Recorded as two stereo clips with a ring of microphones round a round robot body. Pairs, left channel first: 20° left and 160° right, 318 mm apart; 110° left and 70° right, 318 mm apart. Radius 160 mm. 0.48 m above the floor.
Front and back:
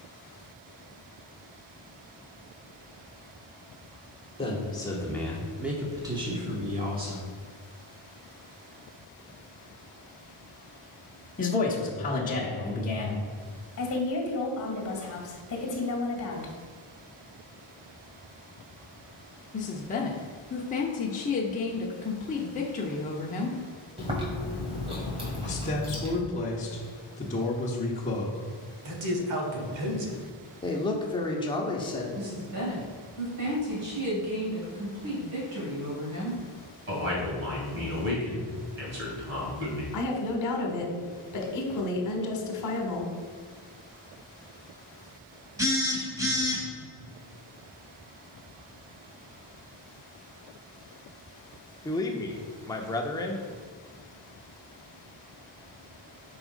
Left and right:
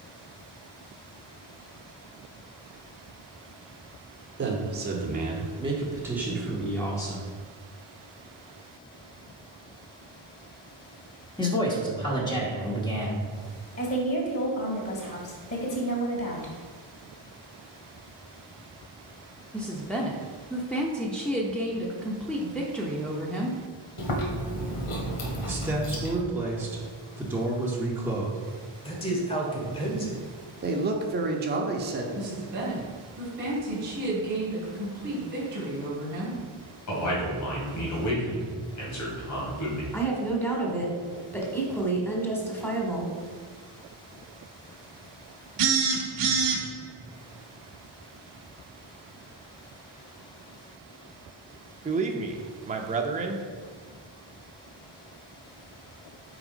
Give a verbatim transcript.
Then said the man, make a petition for me also. His voice was apologetic when he began. As they neared the old omnibus house, they could see no one about. Missus Bennet, who fancied she had gained a complete victory over him. Steps were replaced. The door was reclosed. That is Alfred Pensy. They look very jolly, said Missus Bennet, who fancied she had gained a complete victory over him. Oh, I don't mind being awakened, answered Tom Goodley. I have no doubt of it, but equally unjustifiable. Believe me, my brethren,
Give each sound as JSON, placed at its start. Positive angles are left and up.
{"t": 4.4, "sound": "a man speaking", "azimuth_deg": -40, "distance_m": 1.4}
{"t": 11.4, "sound": "a man speaking", "azimuth_deg": 50, "distance_m": 1.2}
{"t": 13.8, "sound": "a woman speaking", "azimuth_deg": 65, "distance_m": 2.0}
{"t": 19.5, "sound": "a woman speaking", "azimuth_deg": 30, "distance_m": 0.7}
{"t": 24.0, "sound": "chewing", "azimuth_deg": 130, "distance_m": 1.7}
{"t": 25.4, "sound": "a man speaking", "azimuth_deg": 5, "distance_m": 0.8}
{"t": 28.9, "sound": "a man speaking", "azimuth_deg": -175, "distance_m": 1.5}
{"t": 30.6, "sound": "a man speaking", "azimuth_deg": -40, "distance_m": 1.0}
{"t": 32.1, "sound": "a woman speaking", "azimuth_deg": -125, "distance_m": 3.0}
{"t": 36.9, "sound": "a man speaking", "azimuth_deg": 150, "distance_m": 2.5}
{"t": 39.9, "sound": "a woman speaking", "azimuth_deg": 30, "distance_m": 1.5}
{"t": 45.6, "sound": "a phone buzzing", "azimuth_deg": -80, "distance_m": 1.3}
{"t": 51.9, "sound": "a man speaking", "azimuth_deg": -40, "distance_m": 0.7}